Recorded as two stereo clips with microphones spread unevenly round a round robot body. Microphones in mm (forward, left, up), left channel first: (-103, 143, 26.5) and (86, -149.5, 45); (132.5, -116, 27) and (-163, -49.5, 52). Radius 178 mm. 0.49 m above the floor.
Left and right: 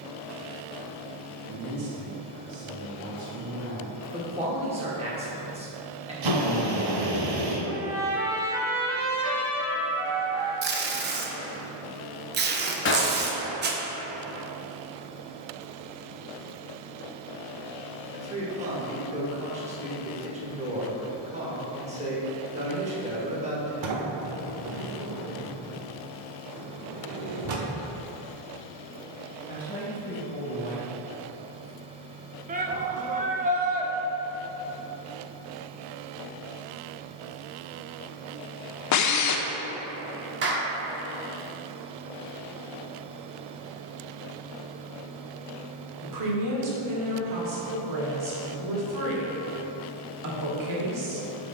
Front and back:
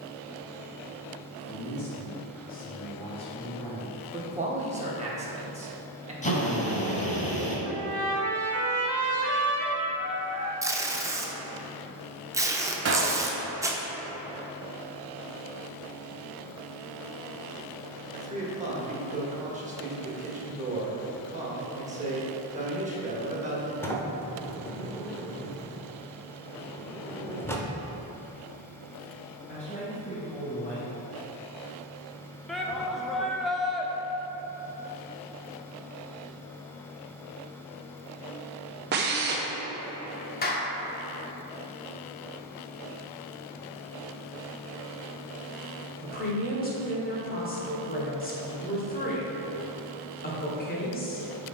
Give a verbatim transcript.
The qualities are excellent. Three o'clock, you go consciously to the kitchen door, look at the clock, and say, now here you go, what about that? I try to feel all the way. Premiums within their possible grants were free. A bookcase,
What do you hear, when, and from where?
1.4 s a man speaking: 25° right, 1.8 m; by 4.0 s 95° right, 4 m
4.1 s a man speaking: 125° right, 1.6 m
6.2 s a drill: 80° right, 2 m
7.7 s a trumpet: 150° right, 2.0 m
10.6 s tape being pulled: 110° right, 0.8 m
12.8 s a gunshot: 140° left, 1.0 m
18.1 s a man speaking: 125° right, 1.7 m
23.8 s a sliding door: 90° right, 1.1 m
29.5 s a woman speaking: 55° left, 2 m
32.5 s a shout: 90° right, 0.7 m
38.9 s a drill: 115° left, 0.6 m
40.4 s a clap: 25° right, 1.2 m
46.0 s a woman speaking: 60° right, 1.9 m